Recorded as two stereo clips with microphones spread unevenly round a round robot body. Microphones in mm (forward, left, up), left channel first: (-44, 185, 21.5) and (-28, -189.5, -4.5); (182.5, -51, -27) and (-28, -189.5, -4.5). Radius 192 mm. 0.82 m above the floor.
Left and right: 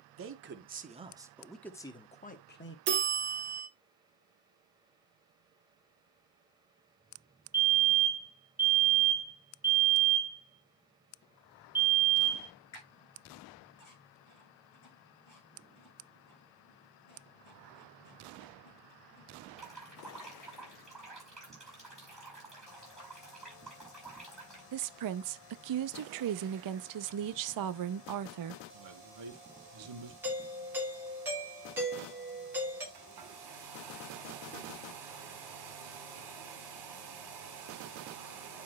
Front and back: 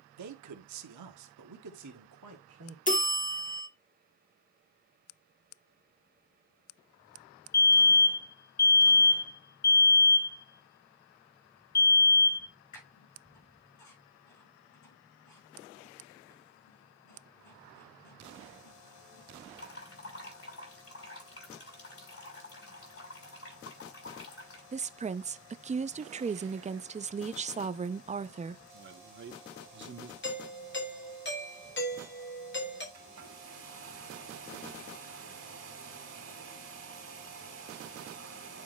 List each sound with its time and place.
0.2 s a man speaking: 140° right, 1.4 m; by 2.8 s 155° left, 1.4 m
2.9 s a bell: 25° right, 1.6 m
7.5 s a fire alarm: 5° right, 2.5 m
12.7 s a squeak: 40° left, 4 m
19.6 s dripping: 5° left, 7 m
24.7 s a woman speaking: 85° right, 0.6 m
28.7 s a man speaking: 105° right, 1.9 m
30.2 s a doorbell: 5° right, 3 m
32.9 s a hair dryer: 110° right, 3 m